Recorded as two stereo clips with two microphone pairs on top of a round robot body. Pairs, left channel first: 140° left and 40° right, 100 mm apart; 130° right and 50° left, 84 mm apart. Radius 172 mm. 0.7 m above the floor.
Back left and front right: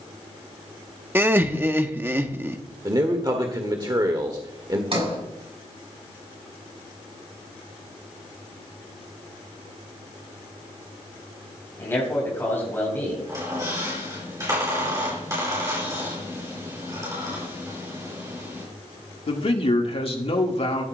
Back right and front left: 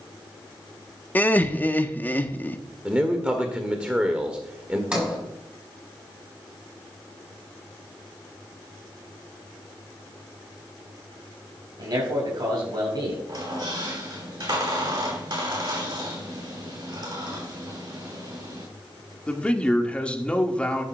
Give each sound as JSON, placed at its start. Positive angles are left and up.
{"t": 1.1, "sound": "laughter", "azimuth_deg": -60, "distance_m": 1.0}
{"t": 2.9, "sound": "a man speaking", "azimuth_deg": -10, "distance_m": 1.6}
{"t": 4.9, "sound": "a sliding door", "azimuth_deg": -25, "distance_m": 4.5}
{"t": 11.8, "sound": "a man speaking", "azimuth_deg": 75, "distance_m": 4.0}
{"t": 13.3, "sound": "a squeak", "azimuth_deg": 20, "distance_m": 5.5}
{"t": 19.3, "sound": "a man speaking", "azimuth_deg": 150, "distance_m": 1.7}